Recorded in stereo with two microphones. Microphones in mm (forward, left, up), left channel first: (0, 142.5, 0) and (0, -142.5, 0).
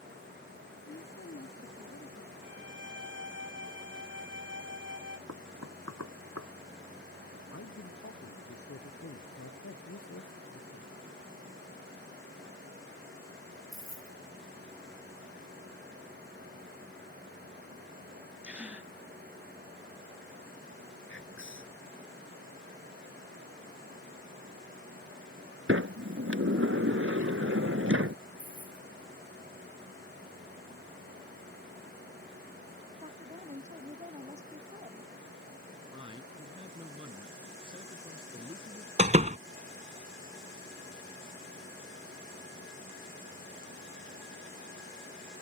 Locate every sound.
0.8 s a woman speaking: 40° left (ahead or behind)
2.4 s a violin: 70° left (ahead or behind)
5.3 s knocking: 70° right (ahead or behind)
7.5 s a man speaking: 55° left (ahead or behind)
9.9 s a man speaking: 60° left (ahead or behind)
13.7 s keys jangling: 55° right (ahead or behind)
18.4 s a gasp: 5° right (ahead or behind)
21.1 s whispering: 50° left (ahead or behind)
25.7 s a sliding door: 55° right (ahead or behind)
28.4 s keys jangling: 65° left (ahead or behind)
33.0 s a woman speaking: 25° right (ahead or behind)
35.9 s a man speaking: 20° right (ahead or behind)
39.0 s a door slam: 30° right (ahead or behind)